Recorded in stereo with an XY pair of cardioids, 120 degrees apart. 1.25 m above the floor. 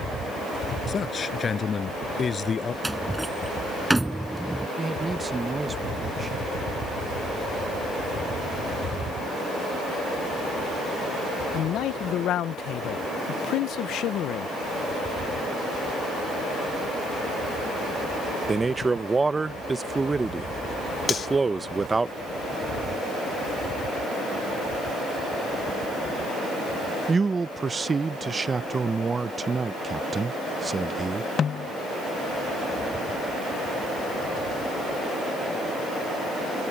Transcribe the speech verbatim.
Such, gentlemen, is the op- We need some noise protection. The Knight of the Round Table, the Prince of Chivalry. The nature of water is fluidity. It flows without. You will proceed to Chateau Noir tonight, Captain, said he.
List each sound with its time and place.
0.9 s a man speaking: 35° left
2.8 s a door slam: 10° right
4.8 s a man speaking: 20° right
11.5 s a man speaking: 70° left
18.5 s a man speaking: 20° right
21.1 s cutlery clinking: 40° left
27.1 s a man speaking: 25° right
31.4 s a snare drum: 45° left